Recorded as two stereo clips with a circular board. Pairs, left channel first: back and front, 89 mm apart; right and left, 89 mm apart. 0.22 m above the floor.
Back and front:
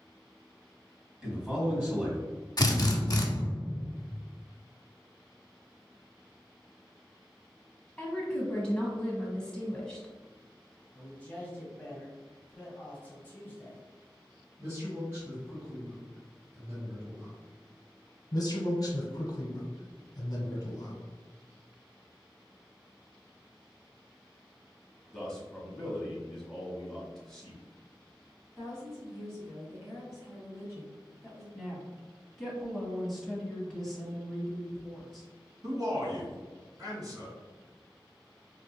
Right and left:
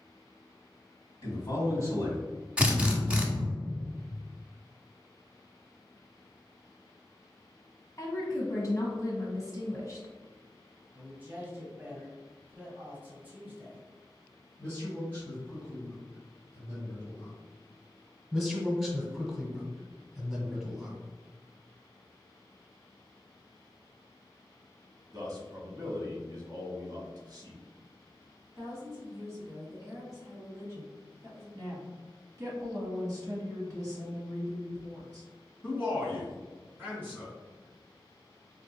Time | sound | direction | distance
1.2 | a man speaking | 75° right | 1.8 m
2.6 | a drill | 165° left | 0.7 m
8.0 | a woman speaking | 105° right | 1.2 m
10.9 | a man speaking | 130° left | 1.3 m
14.6 | a man speaking | 35° right | 1.6 m
18.3 | a man speaking | 175° left | 1.3 m
25.1 | a man speaking | 85° left | 1.4 m
28.6 | a woman speaking | 50° left | 1.9 m
31.6 | a woman speaking | 85° left | 1.7 m
35.6 | a man speaking | 30° left | 2.0 m